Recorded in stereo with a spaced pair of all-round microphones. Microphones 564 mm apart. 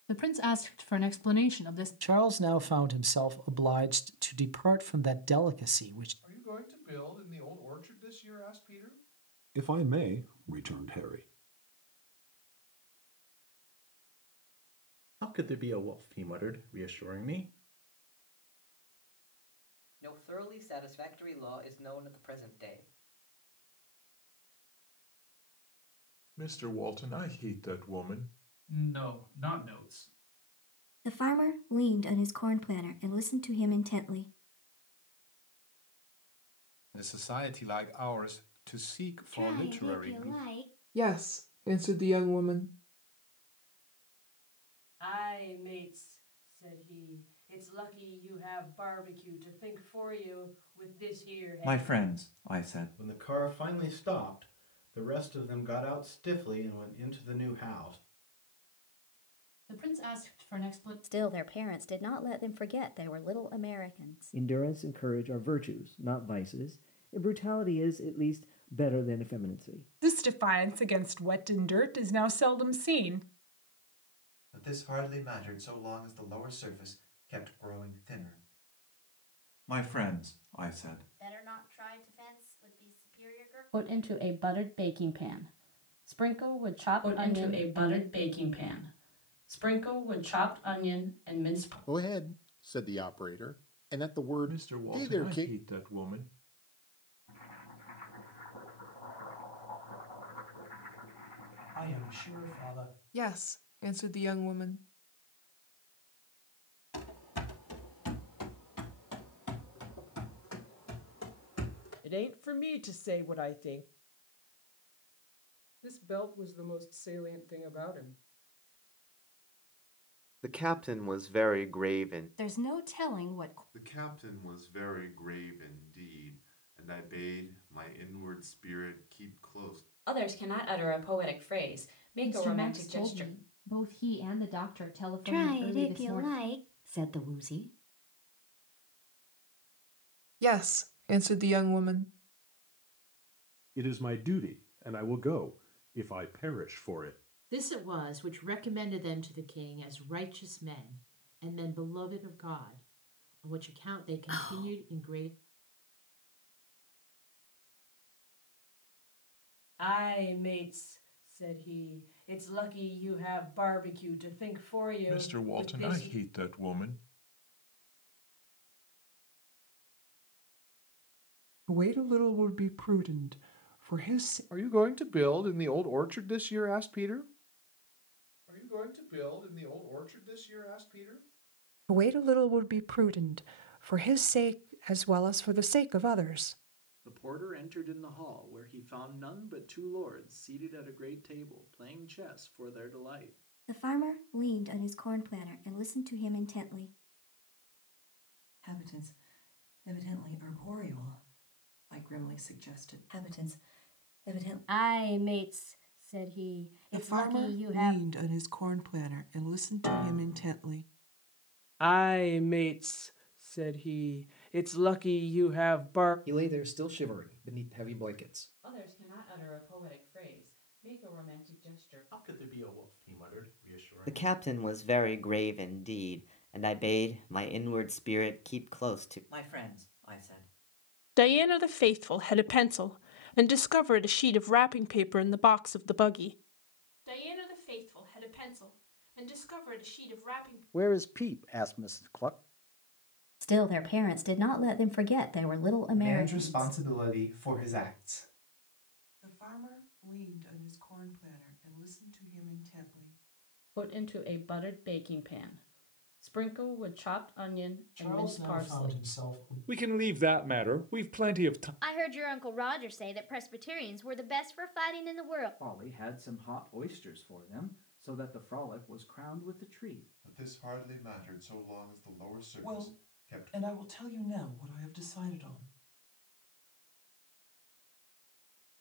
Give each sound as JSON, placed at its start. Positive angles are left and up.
{"t": 0.1, "sound": "a woman speaking", "side_deg": 45, "distance_m": 1.3}
{"t": 2.0, "sound": "a man speaking", "side_deg": -40, "distance_m": 0.7}
{"t": 6.2, "sound": "a man speaking", "side_deg": 55, "distance_m": 5.5}
{"t": 9.6, "sound": "a man speaking", "side_deg": -35, "distance_m": 0.7}
{"t": 15.2, "sound": "a man speaking", "side_deg": -20, "distance_m": 1.0}
{"t": 20.0, "sound": "a man speaking", "side_deg": 60, "distance_m": 3.0}
{"t": 26.4, "sound": "a man speaking", "side_deg": 5, "distance_m": 2.0}
{"t": 28.7, "sound": "a man speaking", "side_deg": 55, "distance_m": 7.5}
{"t": 31.1, "sound": "a woman speaking", "side_deg": 35, "distance_m": 1.4}
{"t": 36.9, "sound": "a man speaking", "side_deg": 55, "distance_m": 1.3}
{"t": 39.3, "sound": "a woman speaking", "side_deg": 50, "distance_m": 3.5}
{"t": 41.0, "sound": "a woman speaking", "side_deg": -10, "distance_m": 1.1}
{"t": 45.0, "sound": "a woman speaking", "side_deg": 50, "distance_m": 7.5}
{"t": 51.6, "sound": "a man speaking", "side_deg": 55, "distance_m": 1.0}
{"t": 53.0, "sound": "a man speaking", "side_deg": 80, "distance_m": 5.0}
{"t": 59.7, "sound": "a woman speaking", "side_deg": 70, "distance_m": 7.5}
{"t": 61.0, "sound": "a woman speaking", "side_deg": 70, "distance_m": 0.9}
{"t": 64.3, "sound": "a man speaking", "side_deg": 15, "distance_m": 0.7}
{"t": 70.0, "sound": "a woman speaking", "side_deg": -40, "distance_m": 1.0}
{"t": 74.5, "sound": "a man speaking", "side_deg": 70, "distance_m": 6.0}
{"t": 79.7, "sound": "a man speaking", "side_deg": 40, "distance_m": 2.0}
{"t": 81.2, "sound": "a woman speaking", "side_deg": 60, "distance_m": 8.5}
{"t": 83.7, "sound": "a woman speaking", "side_deg": -55, "distance_m": 1.0}
{"t": 87.0, "sound": "a woman speaking", "side_deg": 55, "distance_m": 7.0}
{"t": 91.9, "sound": "a man speaking", "side_deg": 10, "distance_m": 0.8}
{"t": 94.5, "sound": "a man speaking", "side_deg": -35, "distance_m": 0.9}
{"t": 97.3, "sound": "boiling", "side_deg": 55, "distance_m": 8.5}
{"t": 101.8, "sound": "a man speaking", "side_deg": 70, "distance_m": 9.0}
{"t": 103.1, "sound": "a woman speaking", "side_deg": 55, "distance_m": 0.8}
{"t": 106.9, "sound": "running footsteps", "side_deg": 40, "distance_m": 1.7}
{"t": 112.0, "sound": "a woman speaking", "side_deg": 75, "distance_m": 0.8}
{"t": 115.8, "sound": "a woman speaking", "side_deg": 85, "distance_m": 1.5}
{"t": 120.4, "sound": "a man speaking", "side_deg": 0, "distance_m": 0.7}
{"t": 122.4, "sound": "a woman speaking", "side_deg": 40, "distance_m": 1.3}
{"t": 123.7, "sound": "a man speaking", "side_deg": 20, "distance_m": 3.5}
{"t": 130.1, "sound": "a woman speaking", "side_deg": 70, "distance_m": 2.5}
{"t": 132.2, "sound": "a woman speaking", "side_deg": 50, "distance_m": 1.4}
{"t": 135.2, "sound": "a woman speaking", "side_deg": 0, "distance_m": 0.9}
{"t": 140.4, "sound": "a woman speaking", "side_deg": -65, "distance_m": 0.8}
{"t": 143.8, "sound": "a man speaking", "side_deg": -5, "distance_m": 0.8}
{"t": 147.5, "sound": "a woman speaking", "side_deg": -35, "distance_m": 2.0}
{"t": 154.3, "sound": "whispering", "side_deg": 25, "distance_m": 0.7}
{"t": 159.8, "sound": "a woman speaking", "side_deg": 40, "distance_m": 4.0}
{"t": 165.1, "sound": "a man speaking", "side_deg": 55, "distance_m": 1.0}
{"t": 171.7, "sound": "a woman speaking", "side_deg": -40, "distance_m": 0.7}
{"t": 174.5, "sound": "a man speaking", "side_deg": -5, "distance_m": 1.0}
{"t": 178.5, "sound": "a man speaking", "side_deg": 75, "distance_m": 5.5}
{"t": 181.9, "sound": "a woman speaking", "side_deg": -60, "distance_m": 0.6}
{"t": 187.1, "sound": "a man speaking", "side_deg": -25, "distance_m": 2.5}
{"t": 193.7, "sound": "a woman speaking", "side_deg": 40, "distance_m": 1.5}
{"t": 198.6, "sound": "a woman speaking", "side_deg": 35, "distance_m": 3.5}
{"t": 203.1, "sound": "a woman speaking", "side_deg": 80, "distance_m": 2.0}
{"t": 204.7, "sound": "a woman speaking", "side_deg": -40, "distance_m": 1.4}
{"t": 206.9, "sound": "a woman speaking", "side_deg": -40, "distance_m": 0.8}
{"t": 209.8, "sound": "a piano", "side_deg": 85, "distance_m": 2.0}
{"t": 211.8, "sound": "a woman speaking", "side_deg": 0, "distance_m": 0.9}
{"t": 216.3, "sound": "a man speaking", "side_deg": -15, "distance_m": 1.5}
{"t": 218.6, "sound": "a woman speaking", "side_deg": 75, "distance_m": 6.5}
{"t": 222.1, "sound": "a man speaking", "side_deg": 80, "distance_m": 4.0}
{"t": 224.1, "sound": "a man speaking", "side_deg": 10, "distance_m": 0.8}
{"t": 229.3, "sound": "a man speaking", "side_deg": 55, "distance_m": 3.0}
{"t": 231.2, "sound": "a woman speaking", "side_deg": 75, "distance_m": 0.5}
{"t": 237.1, "sound": "a woman speaking", "side_deg": 40, "distance_m": 6.0}
{"t": 240.7, "sound": "a man speaking", "side_deg": 5, "distance_m": 0.6}
{"t": 243.4, "sound": "a woman speaking", "side_deg": 45, "distance_m": 1.3}
{"t": 245.9, "sound": "a man speaking", "side_deg": 70, "distance_m": 6.0}
{"t": 249.2, "sound": "a woman speaking", "side_deg": 55, "distance_m": 7.0}
{"t": 253.8, "sound": "a woman speaking", "side_deg": 75, "distance_m": 1.0}
{"t": 258.0, "sound": "a man speaking", "side_deg": 55, "distance_m": 9.5}
{"t": 259.7, "sound": "a man speaking", "side_deg": -15, "distance_m": 0.7}
{"t": 261.8, "sound": "a woman speaking", "side_deg": 0, "distance_m": 1.7}
{"t": 265.6, "sound": "a man speaking", "side_deg": 20, "distance_m": 1.9}
{"t": 270.2, "sound": "a man speaking", "side_deg": 70, "distance_m": 5.0}
{"t": 272.6, "sound": "a woman speaking", "side_deg": 60, "distance_m": 9.0}